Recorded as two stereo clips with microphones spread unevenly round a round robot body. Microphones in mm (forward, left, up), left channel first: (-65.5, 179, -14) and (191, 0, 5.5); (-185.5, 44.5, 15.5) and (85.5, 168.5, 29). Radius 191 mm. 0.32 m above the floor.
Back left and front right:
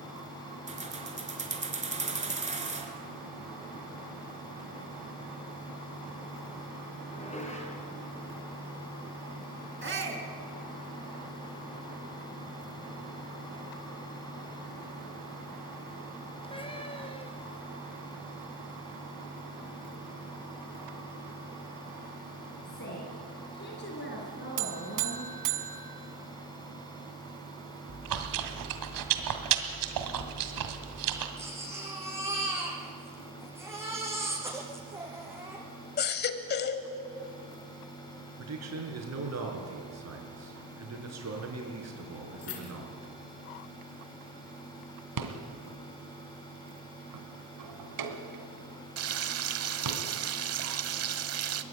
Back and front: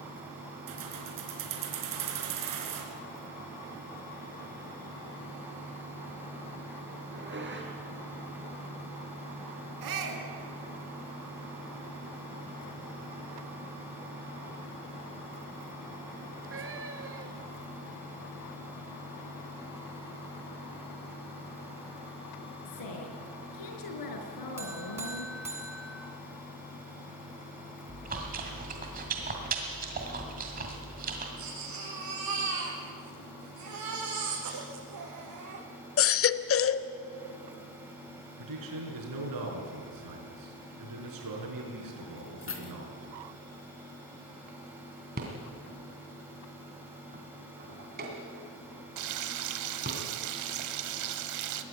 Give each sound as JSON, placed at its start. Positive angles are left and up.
{"t": 0.7, "sound": "keys jangling", "azimuth_deg": 35, "distance_m": 3.5}
{"t": 7.1, "sound": "dishes clattering", "azimuth_deg": 75, "distance_m": 5.0}
{"t": 9.8, "sound": "a shout", "azimuth_deg": 15, "distance_m": 3.5}
{"t": 16.4, "sound": "a cat meowing", "azimuth_deg": 70, "distance_m": 2.5}
{"t": 22.6, "sound": "a woman speaking", "azimuth_deg": -150, "distance_m": 4.0}
{"t": 24.6, "sound": "a buzzer", "azimuth_deg": -60, "distance_m": 1.2}
{"t": 27.9, "sound": "chewing", "azimuth_deg": -40, "distance_m": 1.9}
{"t": 31.4, "sound": "a baby crying", "azimuth_deg": 45, "distance_m": 7.5}
{"t": 36.0, "sound": "a baby crying", "azimuth_deg": -170, "distance_m": 0.8}
{"t": 38.4, "sound": "a man speaking", "azimuth_deg": 0, "distance_m": 5.5}
{"t": 42.4, "sound": "keys jangling", "azimuth_deg": 160, "distance_m": 3.0}
{"t": 45.2, "sound": "a rattle", "azimuth_deg": -40, "distance_m": 2.5}
{"t": 49.0, "sound": "frying", "azimuth_deg": 5, "distance_m": 1.2}